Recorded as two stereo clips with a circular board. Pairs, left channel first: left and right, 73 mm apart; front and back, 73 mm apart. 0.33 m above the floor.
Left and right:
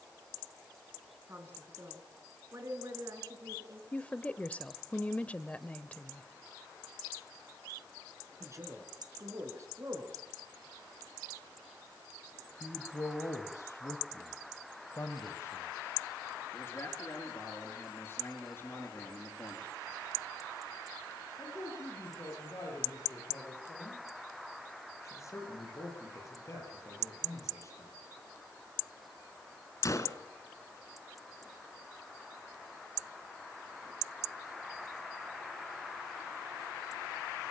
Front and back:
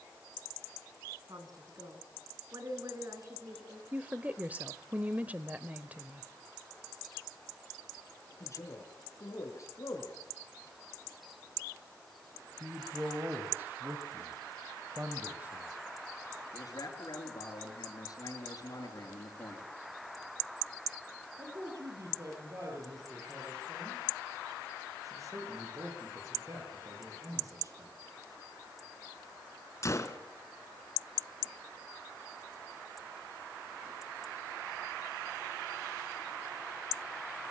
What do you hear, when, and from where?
1.3 s a woman speaking: 150° right, 4 m; by 3.8 s 130° right, 5.5 m
3.9 s a woman speaking: 135° left, 0.9 m
8.4 s a man speaking: 45° right, 5 m
12.6 s a man speaking: 120° left, 2.0 m
16.5 s a man speaking: 35° left, 5 m
21.4 s a man speaking: 140° left, 8.5 m
25.0 s a man speaking: 140° left, 9.5 m
29.8 s a gunshot: 45° left, 1.8 m